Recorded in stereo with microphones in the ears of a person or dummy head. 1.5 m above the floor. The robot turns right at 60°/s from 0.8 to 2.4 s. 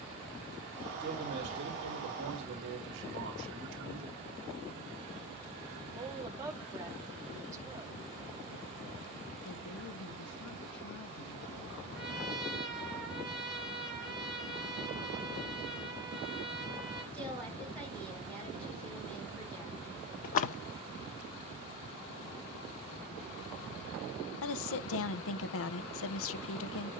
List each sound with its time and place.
1.0 s a man speaking: 155° right, 2.5 m; by 4.1 s 70° right, 2.5 m
5.9 s a woman speaking: 20° right (ahead or behind), 2.5 m
9.4 s a woman speaking: 65° left (ahead or behind), 1.0 m
11.9 s a trumpet: 5° right (ahead or behind), 3.5 m
17.1 s a woman speaking: 5° left (ahead or behind), 4.5 m
20.2 s a splash: 50° left (ahead or behind), 0.7 m
24.4 s a woman speaking: 70° left (ahead or behind), 0.8 m